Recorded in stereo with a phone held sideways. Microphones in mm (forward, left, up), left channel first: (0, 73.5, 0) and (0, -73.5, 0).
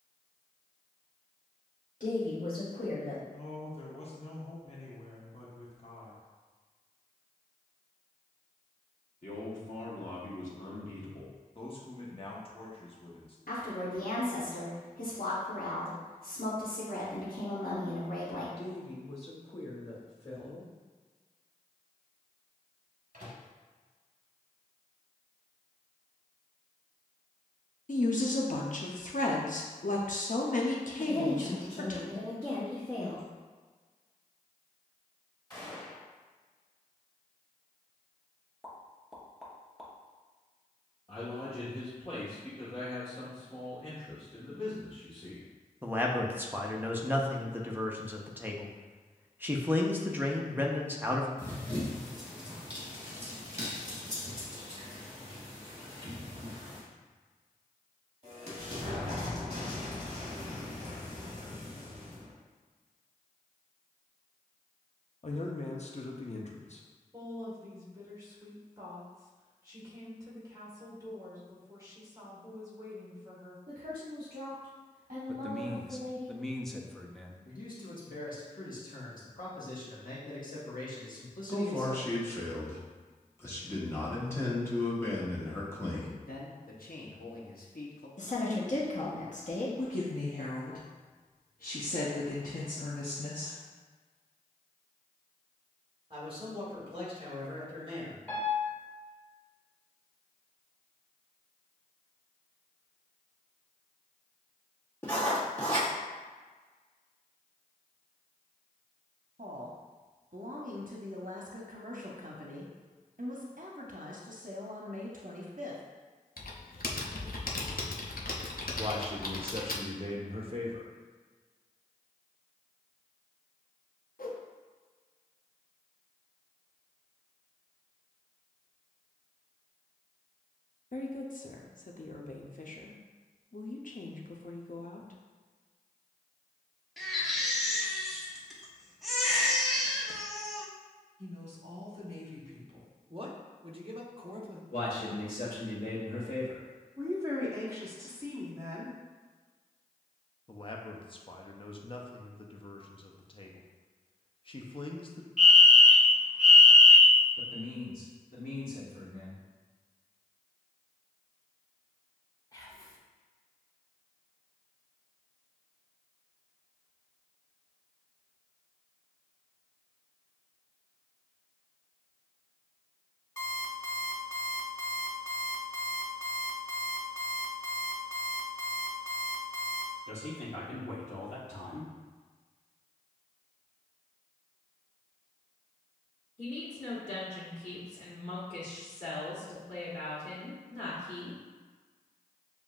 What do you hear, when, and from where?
2.0 s a woman speaking: 60° left (ahead or behind), 1.5 m; by 3.2 s 65° left (ahead or behind), 1.7 m
3.3 s a man speaking: 45° left (ahead or behind), 0.8 m
9.2 s a man speaking: 65° left (ahead or behind), 1.3 m
11.6 s a man speaking: 40° left (ahead or behind), 1.1 m
13.5 s a woman speaking: 80° left, 1.0 m
18.6 s a woman speaking: 40° left (ahead or behind), 1.4 m
23.1 s a microwave: 60° right (ahead or behind), 1.2 m
27.9 s a woman speaking: 60° left (ahead or behind), 0.6 m
31.0 s a woman speaking: 20° left (ahead or behind), 1.0 m
35.5 s a gunshot: 30° left (ahead or behind), 1.9 m
38.6 s a pop: centre (ahead or behind), 0.9 m
41.1 s a man speaking: 35° left (ahead or behind), 1.2 m
45.8 s a man speaking: 15° right (ahead or behind), 0.6 m
51.4 s running footsteps: 15° left (ahead or behind), 1.6 m; by 56.9 s 45° right (ahead or behind), 3.5 m
58.2 s an explosion: 50° right (ahead or behind), 1.5 m
65.2 s a man speaking: 50° left (ahead or behind), 0.6 m
67.1 s a woman speaking: 25° right (ahead or behind), 1.6 m
73.7 s a woman speaking: 60° right (ahead or behind), 1.1 m
75.3 s a man speaking: centre (ahead or behind), 0.6 m
77.5 s a man speaking: 70° left (ahead or behind), 1.3 m
81.5 s a man speaking: 15° left (ahead or behind), 1.2 m
86.3 s a man speaking: 85° left, 0.9 m
88.2 s a woman speaking: 55° left (ahead or behind), 0.9 m
89.8 s a woman speaking: 75° left (ahead or behind), 0.7 m
96.1 s a man speaking: 35° right (ahead or behind), 1.8 m
98.3 s a piano: 20° left (ahead or behind), 2.0 m
105.0 s writing: 15° left (ahead or behind), 1.6 m
109.4 s a woman speaking: 65° right (ahead or behind), 0.6 m
116.4 s typing on a keyboard: 90° left, 0.6 m
118.8 s a man speaking: 40° right (ahead or behind), 0.9 m
124.2 s a whoosh: 75° left (ahead or behind), 0.6 m
130.9 s a woman speaking: 65° left (ahead or behind), 0.6 m
137.0 s a baby crying: centre (ahead or behind), 0.7 m
141.2 s a woman speaking: 50° right (ahead or behind), 1.5 m
143.1 s a man speaking: 40° right (ahead or behind), 0.8 m
144.7 s a man speaking: 85° left, 1.5 m
147.0 s a woman speaking: 20° right (ahead or behind), 1.1 m
150.5 s a man speaking: 35° left (ahead or behind), 0.6 m
155.4 s a fire alarm: 5° right (ahead or behind), 0.5 m
157.4 s a man speaking: 75° left (ahead or behind), 1.7 m
162.5 s whispering: 25° left (ahead or behind), 0.8 m
173.4 s an alarm clock: 20° left (ahead or behind), 1.2 m
180.1 s a man speaking: 55° left (ahead or behind), 0.9 m
186.4 s a woman speaking: 55° left (ahead or behind), 1.4 m